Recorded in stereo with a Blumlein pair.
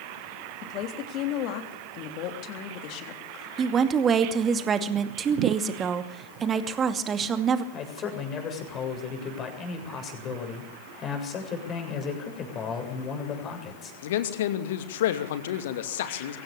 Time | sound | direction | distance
0.6 | a woman speaking | 40° left | 3.5 m
3.6 | a woman speaking | 20° right | 2.5 m
7.7 | a man speaking | 30° left | 7 m
14.0 | a man speaking | 55° left | 2.5 m